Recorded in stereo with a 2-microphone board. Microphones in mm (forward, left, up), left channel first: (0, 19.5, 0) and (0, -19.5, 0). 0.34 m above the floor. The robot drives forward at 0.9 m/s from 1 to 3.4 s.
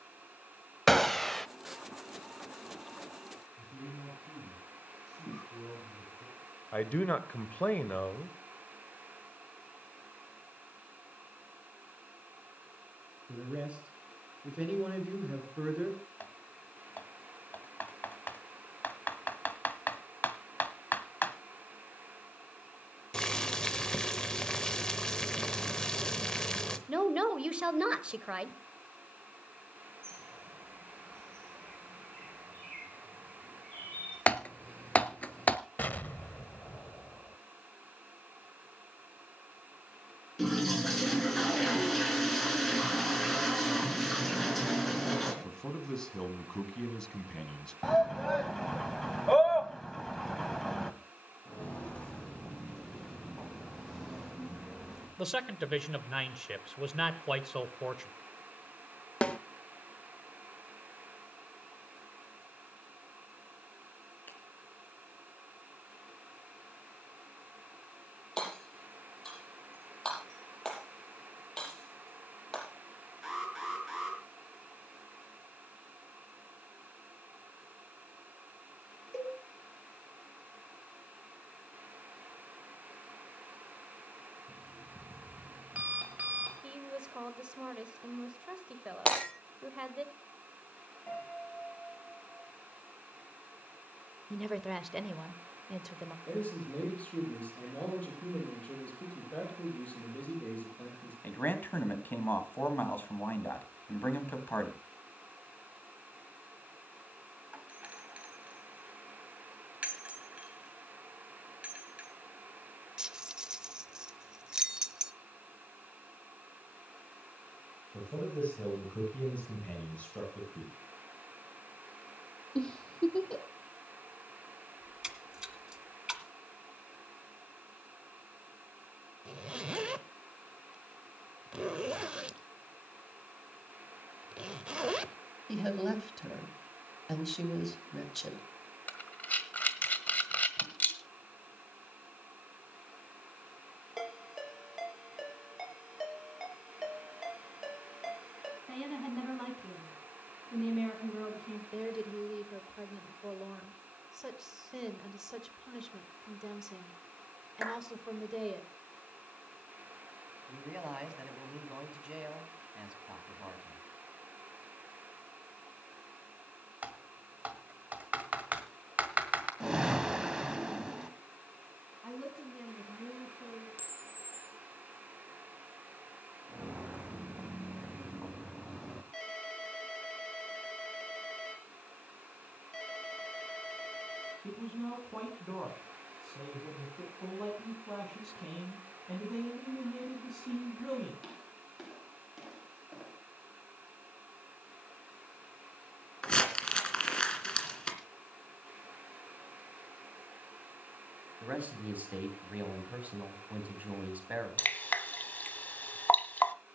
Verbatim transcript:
I do not complain of. For the rest, if any one of you have further No, no, you shall not, she cried. At the foot of this hill, Mukoki and his companions. Oh! The second division of nine ships was not quite so fortunate. Called the smartest and most trusty fellow, who had the... He never thrashed anyone, answered the monk. Edison's native shrewdness and knowledge of human nature was put to practical use in the busy days of planting his... A grand tournament came off four miles from Wyandotte, and Brigham took part in it. At the foot of this hill, Mukoki and his companions struck the creek. He had left her, and she was wretched. Diana had never liked Louis. When the American girl became... There did he leave her pregnant and forlorn. Such sin unto such punishment condemns him. And also for Medea. You realize that it will mean going to jail? Asked Doctor Barton. I looked at him with mournful... It was now quite dark, save when the fitful lightning flashes came, and they illuminated the scene brilliant. The rest of the estate, real and personal, went to Julius Barrow.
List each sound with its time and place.
0.9 s a gunshot: 5° left (ahead or behind), 0.9 m; by 1.5 s 10° left (ahead or behind), 0.6 m
3.6 s a man speaking: centre (ahead or behind), 6.5 m
5.3 s a cough: 5° left (ahead or behind), 6.5 m
6.7 s a man speaking: 40° left (ahead or behind), 1.0 m
13.3 s a man speaking: 35° right (ahead or behind), 4.5 m
16.2 s typing on a keyboard: 60° left (ahead or behind), 1.0 m
23.1 s boiling: 15° left (ahead or behind), 1.3 m
26.9 s a woman speaking: 30° right (ahead or behind), 1.1 m
30.0 s a bird: 25° left (ahead or behind), 5.5 m
34.3 s typing on a keyboard: 45° left (ahead or behind), 0.9 m
35.8 s an explosion: 50° left (ahead or behind), 0.7 m
40.4 s a toilet flushing: 5° left (ahead or behind), 4 m
45.4 s a man speaking: 20° left (ahead or behind), 2.5 m
47.8 s a shout: 5° left (ahead or behind), 1.7 m
51.5 s footsteps: 40° left (ahead or behind), 4 m; by 55.1 s 10° right (ahead or behind), 6.5 m
55.2 s a man speaking: 15° right (ahead or behind), 1.0 m
59.2 s a snare drum: 30° left (ahead or behind), 0.5 m
64.3 s a finger snap: 60° left (ahead or behind), 3.5 m
68.4 s hammering: 20° left (ahead or behind), 5.5 m
73.2 s an alarm: 5° right (ahead or behind), 6.5 m
79.1 s a cowbell: centre (ahead or behind), 7.5 m
84.5 s an alarm clock: 45° right (ahead or behind), 3.5 m
86.6 s a woman speaking: 35° right (ahead or behind), 1.5 m
89.0 s breaking glass: 30° left (ahead or behind), 7 m
91.1 s a piano: 40° left (ahead or behind), 8 m
94.3 s a woman speaking: 10° right (ahead or behind), 0.9 m
96.3 s a man speaking: 40° left (ahead or behind), 8.5 m
101.2 s a man speaking: 60° left (ahead or behind), 2 m
107.5 s a doorbell: 35° right (ahead or behind), 3 m
113.0 s keys jangling: 25° right (ahead or behind), 0.5 m
117.9 s a man speaking: 35° left (ahead or behind), 10 m
122.5 s a giggle: 25° left (ahead or behind), 2 m
124.8 s a splash: 20° right (ahead or behind), 1.5 m
129.2 s a zipper: 30° right (ahead or behind), 0.8 m
135.5 s a woman speaking: 5° left (ahead or behind), 2.5 m
138.9 s breathing: 50° left (ahead or behind), 1.5 m
144.0 s a ringtone: 10° right (ahead or behind), 3.5 m
148.7 s a woman speaking: 5° left (ahead or behind), 3 m
151.7 s a woman speaking: 20° right (ahead or behind), 1.3 m
157.6 s a clap: 10° right (ahead or behind), 4.5 m
160.5 s a man speaking: 30° right (ahead or behind), 3 m
166.8 s typing on a keyboard: 45° right (ahead or behind), 1.8 m
169.6 s a whoosh: 25° right (ahead or behind), 1.5 m
172.0 s a woman speaking: 20° right (ahead or behind), 2.5 m
173.8 s a camera shutter: 85° right, 3 m
176.5 s footsteps: 40° right (ahead or behind), 1.4 m; by 179.0 s centre (ahead or behind), 2 m
179.1 s a ringtone: 20° left (ahead or behind), 4 m
184.4 s a man speaking: 5° left (ahead or behind), 4 m
191.2 s footsteps: centre (ahead or behind), 8.5 m; by 193.2 s 5° right (ahead or behind), 9.5 m
196.2 s crumpling: 25° left (ahead or behind), 2.5 m
201.4 s a man speaking: 50° right (ahead or behind), 3 m
204.6 s dripping: 50° left (ahead or behind), 0.8 m